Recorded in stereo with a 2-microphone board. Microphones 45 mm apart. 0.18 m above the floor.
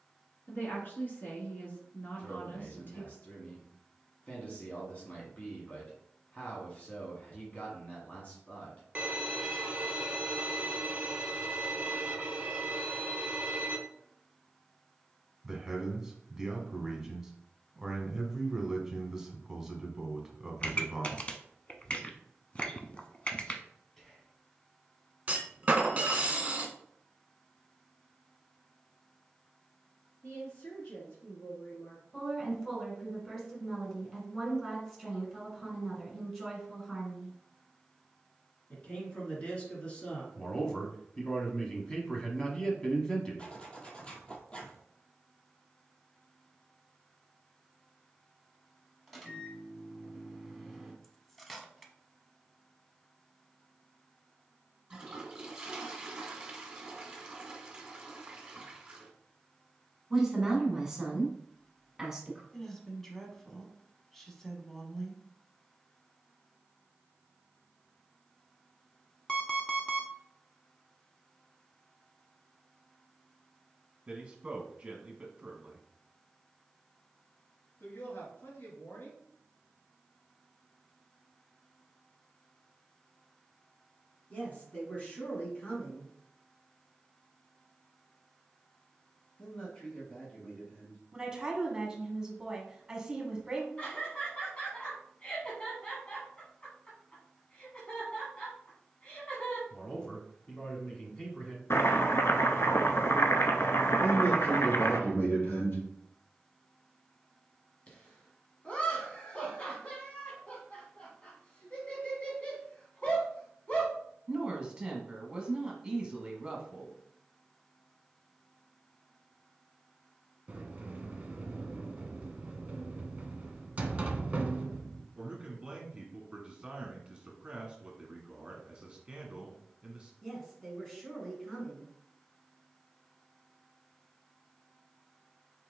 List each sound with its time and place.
0.5 s a woman speaking: 50° left (ahead or behind), 1.9 m
2.2 s a man speaking: 35° left (ahead or behind), 1.4 m
8.9 s a violin: 30° right (ahead or behind), 0.6 m
15.4 s a man speaking: 10° right (ahead or behind), 1.1 m
20.6 s a pop: 30° left (ahead or behind), 0.6 m
24.0 s whispering: 10° left (ahead or behind), 1.3 m
25.3 s a clunk: 30° right (ahead or behind), 0.7 m
30.2 s a woman speaking: 45° left (ahead or behind), 1.7 m
32.1 s a woman speaking: 5° left (ahead or behind), 1.9 m
38.7 s a man speaking: 25° left (ahead or behind), 1.9 m
40.4 s a man speaking: 20° left (ahead or behind), 1.0 m
43.4 s a zipper: 25° left (ahead or behind), 1.0 m
49.1 s a microwave: 5° left (ahead or behind), 1.3 m
51.0 s cutlery clinking: 5° left (ahead or behind), 0.7 m
54.9 s a toilet flushing: 15° right (ahead or behind), 1.1 m
60.1 s a woman speaking: 10° right (ahead or behind), 1.2 m
62.5 s a woman speaking: 10° left (ahead or behind), 1.0 m
69.3 s an alarm clock: 20° left (ahead or behind), 0.8 m
74.1 s a man speaking: 25° right (ahead or behind), 1.2 m
77.8 s a woman speaking: 55° left (ahead or behind), 2.5 m
84.3 s a woman speaking: 30° left (ahead or behind), 1.9 m
89.4 s a man speaking: 30° left (ahead or behind), 1.3 m
91.1 s a woman speaking: 15° right (ahead or behind), 1.0 m
93.8 s laughter: 30° left (ahead or behind), 1.3 m
99.7 s a man speaking: 20° left (ahead or behind), 1.4 m
101.7 s chopping: 70° left (ahead or behind), 0.5 m
104.0 s a man speaking: 50° left (ahead or behind), 2 m
107.9 s laughter: 30° left (ahead or behind), 1.3 m
114.3 s a woman speaking: 20° right (ahead or behind), 1.2 m
120.5 s a sliding door: 30° right (ahead or behind), 0.7 m
125.2 s a man speaking: 25° right (ahead or behind), 1.4 m
130.2 s a woman speaking: 10° left (ahead or behind), 2 m